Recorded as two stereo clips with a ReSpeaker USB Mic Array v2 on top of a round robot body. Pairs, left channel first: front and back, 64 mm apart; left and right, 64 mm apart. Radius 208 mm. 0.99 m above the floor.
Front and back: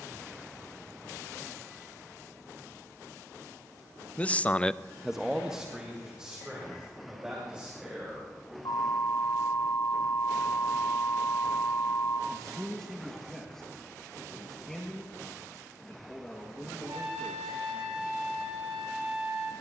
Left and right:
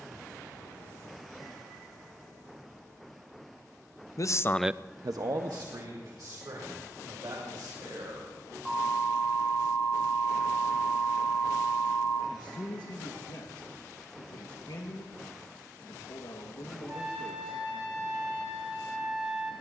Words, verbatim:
This sonnet has all the strange strength of that despair. As soon as he repents, he candy and hold out a little over face.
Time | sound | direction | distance
4.2 | a man speaking | 70° left | 0.8 m
8.7 | an alarm | straight ahead | 5 m
12.3 | a man speaking | 80° left | 1.2 m
16.9 | a trumpet | 150° right | 1.2 m